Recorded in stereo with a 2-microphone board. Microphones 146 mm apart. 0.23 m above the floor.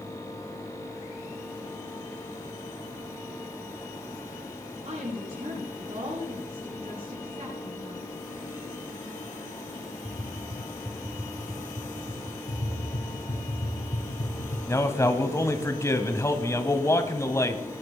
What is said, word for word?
Now if thou wilt only forgive and help me, I will walk in the light,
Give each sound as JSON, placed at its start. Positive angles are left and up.
{"t": 4.8, "sound": "a woman speaking", "side_deg": -50, "distance_m": 8.0}
{"t": 10.0, "sound": "tapping", "side_deg": -45, "distance_m": 2.0}
{"t": 12.5, "sound": "tapping", "side_deg": 60, "distance_m": 6.5}
{"t": 14.7, "sound": "a man speaking", "side_deg": 20, "distance_m": 1.2}